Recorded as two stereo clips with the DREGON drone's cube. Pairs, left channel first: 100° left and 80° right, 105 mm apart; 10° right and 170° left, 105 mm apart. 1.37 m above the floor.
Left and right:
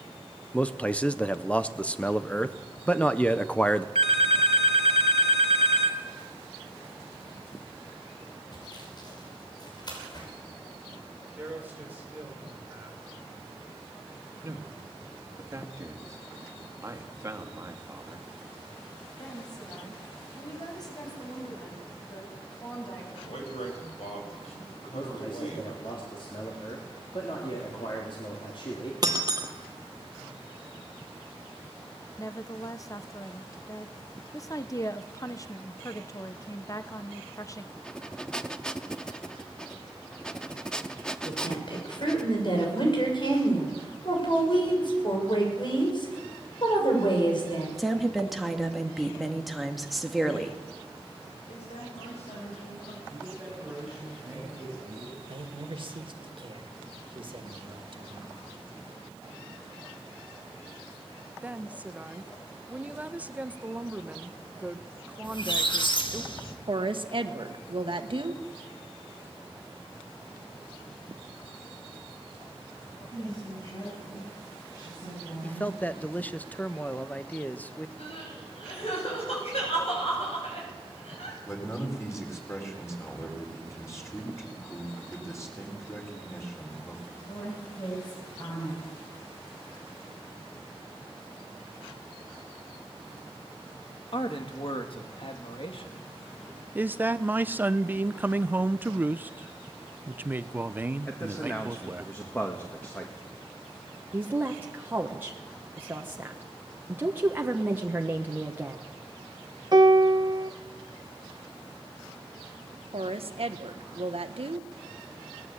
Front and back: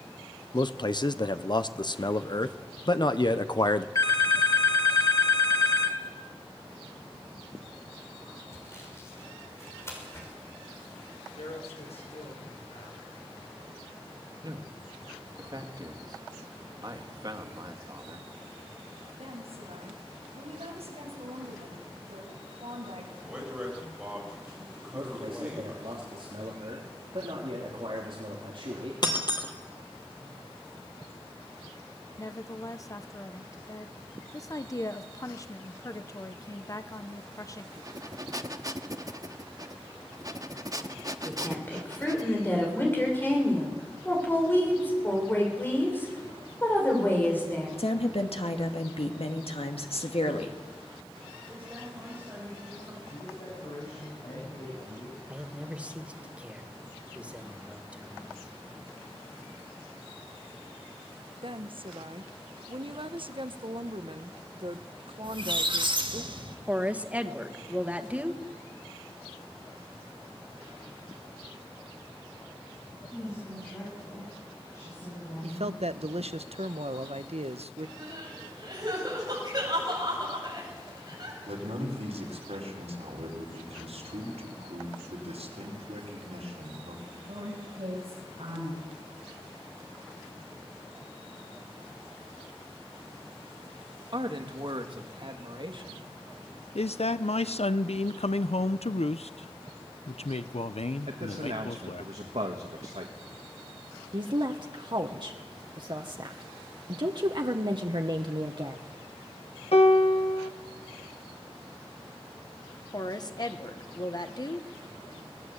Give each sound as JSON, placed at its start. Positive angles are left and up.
{"t": 0.5, "sound": "a man speaking", "azimuth_deg": 25, "distance_m": 0.9}
{"t": 4.0, "sound": "a phone ringing", "azimuth_deg": -60, "distance_m": 2.5}
{"t": 8.5, "sound": "sawing", "azimuth_deg": 55, "distance_m": 6.0}
{"t": 11.4, "sound": "a man speaking", "azimuth_deg": -5, "distance_m": 5.5}
{"t": 14.4, "sound": "a man speaking", "azimuth_deg": -140, "distance_m": 1.8}
{"t": 19.2, "sound": "a woman speaking", "azimuth_deg": 150, "distance_m": 7.5}
{"t": 23.2, "sound": "a man speaking", "azimuth_deg": 90, "distance_m": 7.0}
{"t": 24.9, "sound": "a man speaking", "azimuth_deg": 135, "distance_m": 3.5}
{"t": 29.0, "sound": "breaking glass", "azimuth_deg": -40, "distance_m": 2.0}
{"t": 32.2, "sound": "a woman speaking", "azimuth_deg": 45, "distance_m": 0.9}
{"t": 37.8, "sound": "breathing", "azimuth_deg": 175, "distance_m": 0.9}
{"t": 41.2, "sound": "a woman speaking", "azimuth_deg": 60, "distance_m": 6.5}
{"t": 47.8, "sound": "a woman speaking", "azimuth_deg": 10, "distance_m": 2.0}
{"t": 51.5, "sound": "a man speaking", "azimuth_deg": 100, "distance_m": 6.5}
{"t": 53.1, "sound": "a man speaking", "azimuth_deg": 0, "distance_m": 9.0}
{"t": 55.3, "sound": "a man speaking", "azimuth_deg": -115, "distance_m": 2.0}
{"t": 61.4, "sound": "a woman speaking", "azimuth_deg": -155, "distance_m": 1.0}
{"t": 65.2, "sound": "a squeak", "azimuth_deg": 135, "distance_m": 1.3}
{"t": 66.7, "sound": "a woman speaking", "azimuth_deg": -115, "distance_m": 1.5}
{"t": 73.1, "sound": "a woman speaking", "azimuth_deg": 50, "distance_m": 10.0}
{"t": 75.4, "sound": "a man speaking", "azimuth_deg": 175, "distance_m": 0.9}
{"t": 78.0, "sound": "crying", "azimuth_deg": 120, "distance_m": 9.0}
{"t": 81.5, "sound": "a man speaking", "azimuth_deg": 165, "distance_m": 4.5}
{"t": 87.3, "sound": "a woman speaking", "azimuth_deg": 145, "distance_m": 6.5}
{"t": 94.1, "sound": "a man speaking", "azimuth_deg": 135, "distance_m": 1.8}
{"t": 96.8, "sound": "a man speaking", "azimuth_deg": -5, "distance_m": 0.7}
{"t": 101.1, "sound": "a man speaking", "azimuth_deg": 170, "distance_m": 1.8}
{"t": 104.1, "sound": "a woman speaking", "azimuth_deg": -150, "distance_m": 1.2}
{"t": 109.7, "sound": "a piano", "azimuth_deg": -30, "distance_m": 1.2}
{"t": 112.9, "sound": "a woman speaking", "azimuth_deg": -60, "distance_m": 1.4}